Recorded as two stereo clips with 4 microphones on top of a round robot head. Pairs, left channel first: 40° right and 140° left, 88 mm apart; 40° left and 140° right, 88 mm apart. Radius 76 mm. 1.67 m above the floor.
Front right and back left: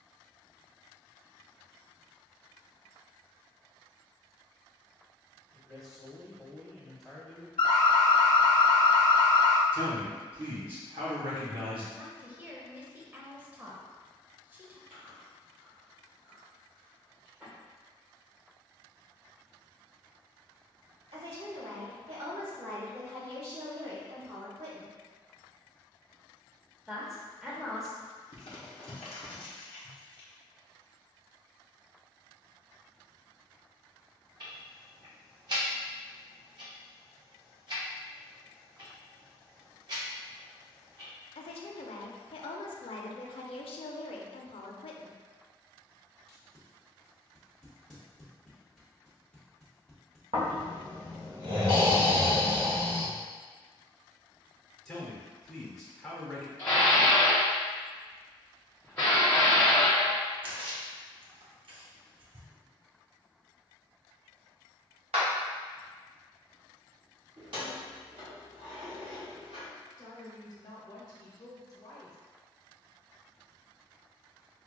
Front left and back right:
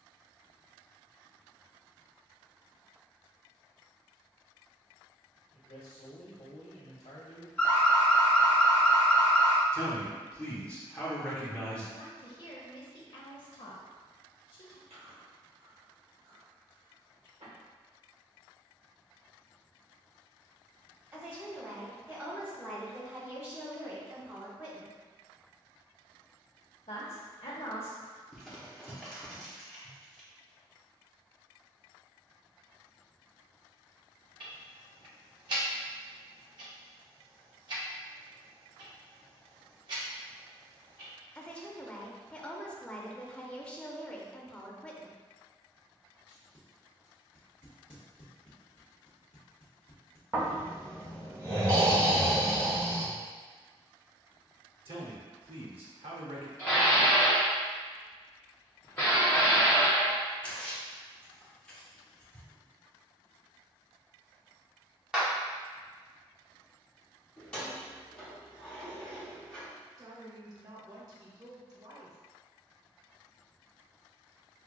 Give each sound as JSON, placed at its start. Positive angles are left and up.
{"t": 5.5, "sound": "a man speaking", "azimuth_deg": 55, "distance_m": 1.4}
{"t": 7.6, "sound": "an alarm", "azimuth_deg": -30, "distance_m": 0.5}
{"t": 9.7, "sound": "a man speaking", "azimuth_deg": 115, "distance_m": 0.9}
{"t": 11.9, "sound": "a woman speaking", "azimuth_deg": 70, "distance_m": 0.8}
{"t": 14.9, "sound": "chewing", "azimuth_deg": -150, "distance_m": 1.5}
{"t": 21.1, "sound": "a woman speaking", "azimuth_deg": 155, "distance_m": 1.7}
{"t": 26.9, "sound": "a man speaking", "azimuth_deg": 50, "distance_m": 1.0}
{"t": 28.3, "sound": "crumpling", "azimuth_deg": -40, "distance_m": 0.7}
{"t": 34.4, "sound": "ticking", "azimuth_deg": -175, "distance_m": 0.6}
{"t": 41.4, "sound": "a woman speaking", "azimuth_deg": -35, "distance_m": 0.5}
{"t": 46.3, "sound": "tape being pulled", "azimuth_deg": 40, "distance_m": 1.0}
{"t": 50.3, "sound": "snoring", "azimuth_deg": 165, "distance_m": 0.9}
{"t": 54.9, "sound": "a man speaking", "azimuth_deg": -125, "distance_m": 0.8}
{"t": 56.6, "sound": "dishes clattering", "azimuth_deg": 0, "distance_m": 0.6}
{"t": 60.4, "sound": "a splash", "azimuth_deg": 115, "distance_m": 0.6}
{"t": 65.1, "sound": "a clap", "azimuth_deg": 140, "distance_m": 0.8}
{"t": 67.4, "sound": "keys jangling", "azimuth_deg": 120, "distance_m": 1.0}
{"t": 70.0, "sound": "a woman speaking", "azimuth_deg": -90, "distance_m": 0.7}